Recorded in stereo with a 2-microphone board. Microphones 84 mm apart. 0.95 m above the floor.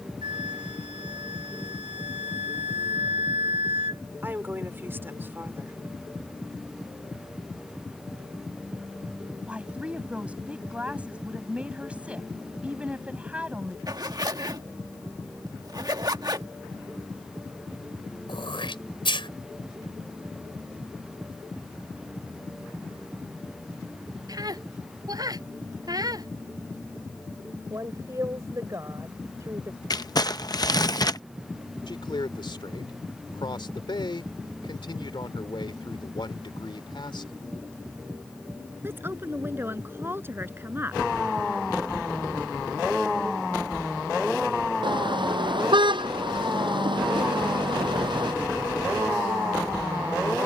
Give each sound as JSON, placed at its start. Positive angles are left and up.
{"t": 0.2, "sound": "a flute", "side_deg": -85}
{"t": 4.2, "sound": "a woman speaking", "side_deg": -25}
{"t": 9.5, "sound": "a woman speaking", "side_deg": -15}
{"t": 13.9, "sound": "a zipper", "side_deg": -50}
{"t": 18.3, "sound": "throat clearing", "side_deg": 80}
{"t": 24.3, "sound": "a scream", "side_deg": -50}
{"t": 27.7, "sound": "a woman speaking", "side_deg": -40}
{"t": 29.9, "sound": "crumpling", "side_deg": 50}
{"t": 31.9, "sound": "a man speaking", "side_deg": 70}
{"t": 38.8, "sound": "a woman speaking", "side_deg": -25}
{"t": 44.8, "sound": "a car horn", "side_deg": -70}